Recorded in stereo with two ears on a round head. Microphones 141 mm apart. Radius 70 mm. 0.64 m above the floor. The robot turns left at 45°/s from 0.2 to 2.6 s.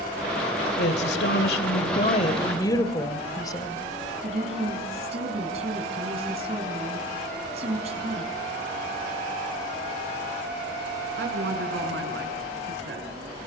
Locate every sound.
0.8 s a woman speaking: 105° left, 2 m; by 3.8 s 25° left, 2 m
4.2 s a woman speaking: 40° right (ahead or behind), 4.5 m
11.2 s a woman speaking: 85° right, 7.5 m